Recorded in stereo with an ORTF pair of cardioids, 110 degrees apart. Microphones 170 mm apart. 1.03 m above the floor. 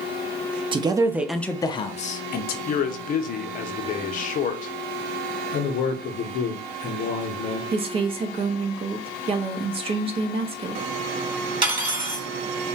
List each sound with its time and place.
0.7 s a man speaking: 30° right, 0.6 m; by 2.6 s 65° left, 0.8 m
2.7 s a man speaking: 55° left, 0.7 m
5.5 s a man speaking: 60° left, 0.7 m
7.7 s a woman speaking: 35° right, 0.6 m
11.6 s cutlery clinking: 25° right, 1.3 m